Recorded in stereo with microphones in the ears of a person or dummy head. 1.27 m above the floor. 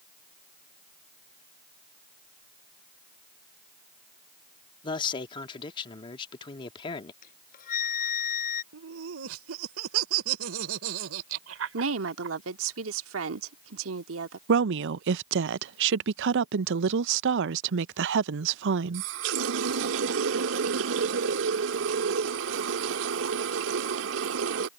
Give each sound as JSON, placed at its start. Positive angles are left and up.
{"t": 4.8, "sound": "a man speaking", "side_deg": 30}
{"t": 7.2, "sound": "a flute", "side_deg": 50}
{"t": 8.7, "sound": "laughter", "side_deg": -85}
{"t": 11.7, "sound": "a woman speaking", "side_deg": -85}
{"t": 14.5, "sound": "a woman speaking", "side_deg": -70}
{"t": 18.9, "sound": "a running tap", "side_deg": -80}